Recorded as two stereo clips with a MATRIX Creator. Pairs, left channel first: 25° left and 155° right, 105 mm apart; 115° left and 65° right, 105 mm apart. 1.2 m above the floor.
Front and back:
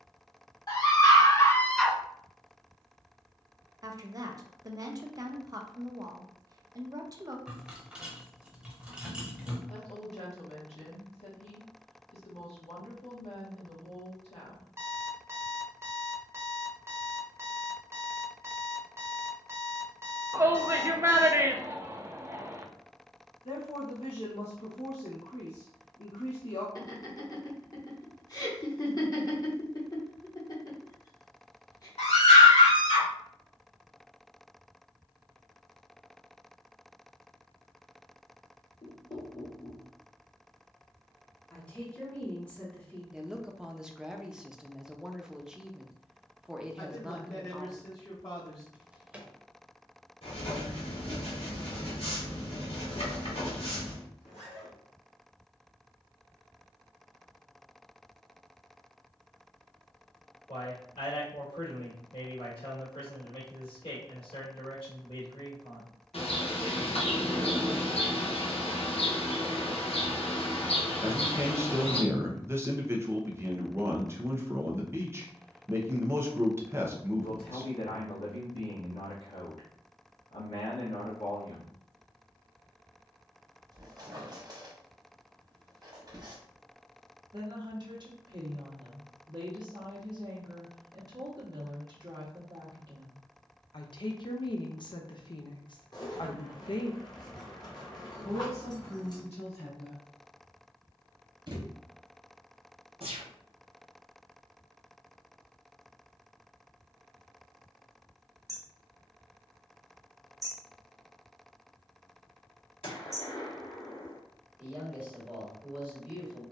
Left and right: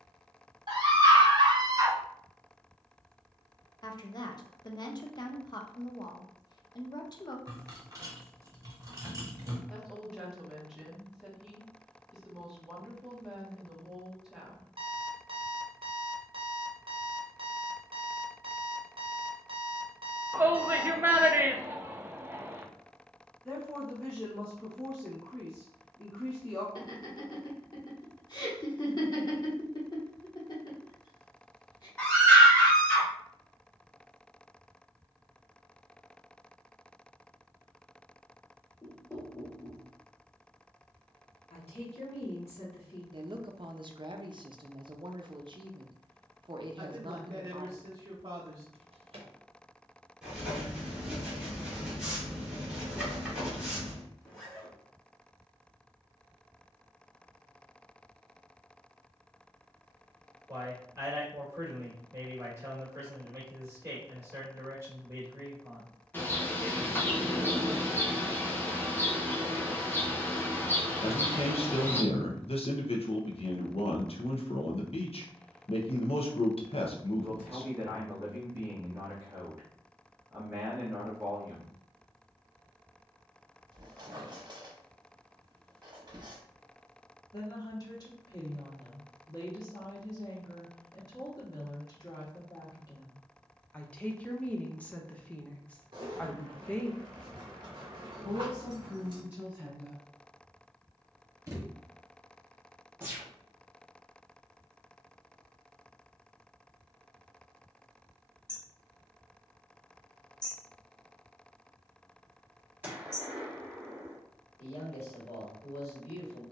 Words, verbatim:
After that, the man took down a pot from the wall and rubbed him over. "That old gentleman, Jin," said he, "is the most wonderful man in the whole town." Of the humanities! Therefore the vision must perforce increase. Increase the op- "I take your meaning," said the Fig, "and look upon this gravity system as a wonderful achievement, for it has I've been run looking at it ever since your fathers. Why, I'd act more prudently, maybe by telling the prisoner to make his escape in a certain direction we had agreed upon. As he came still nearer, this individual began to run to and fro on the beach, making the most grotesque movements. "You'll tell me that I am a living being and not a code, a man and not a volume." Then the hunter took pity on him, laid aside his anger, and told the miller to drive them back again. "I take your meaning," said the Phoenix. "I would fain hold some prunes until Tedna." The youngest of all, who was the beautiful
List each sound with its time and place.
0.7 s a scream: 25° right, 1.6 m; by 2.0 s 120° right, 0.5 m
3.8 s a woman speaking: 155° left, 0.6 m
7.5 s a rattle: 80° right, 1.1 m
9.7 s a woman speaking: 15° left, 1.4 m
14.8 s an alarm clock: 95° right, 0.7 m
20.3 s a shout: 120° right, 0.5 m
23.4 s a woman speaking: 30° left, 0.9 m
26.8 s laughter: 70° left, 1.4 m
32.0 s a scream: 35° left, 1.9 m
38.8 s knocking: 50° left, 0.6 m
41.5 s a woman speaking: 105° left, 1.2 m
43.1 s a woman speaking: 75° right, 0.5 m
46.8 s a man speaking: 30° right, 0.8 m
48.7 s a drawer: 80° right, 0.7 m
50.2 s writing: 15° left, 1.9 m
54.2 s a zipper: 30° left, 1.8 m
60.5 s a man speaking: 5° right, 1.9 m
66.1 s a bird: 40° left, 0.8 m
71.0 s a man speaking: 135° left, 0.7 m
77.2 s a man speaking: straight ahead, 1.0 m
83.7 s a squeak: 110° right, 0.8 m
87.3 s a woman speaking: 160° left, 1.3 m
93.7 s a woman speaking: 40° left, 0.5 m
95.9 s a zipper: 25° right, 1.0 m
98.2 s a woman speaking: 10° left, 2 m
101.5 s a thud: 125° right, 1.0 m
103.0 s a gunshot: 140° right, 0.9 m
108.5 s hammering: 155° left, 0.8 m
112.8 s a gunshot: 5° left, 1.7 m
114.6 s a man speaking: 130° left, 1.8 m